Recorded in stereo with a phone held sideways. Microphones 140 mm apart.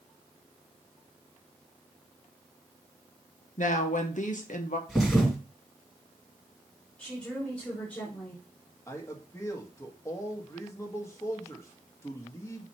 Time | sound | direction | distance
3.6 | a woman speaking | 65° left (ahead or behind) | 1.2 m
4.9 | a thud | centre (ahead or behind) | 2.5 m
7.0 | a woman speaking | 15° left (ahead or behind) | 3.5 m
8.9 | a man speaking | 20° left (ahead or behind) | 1.6 m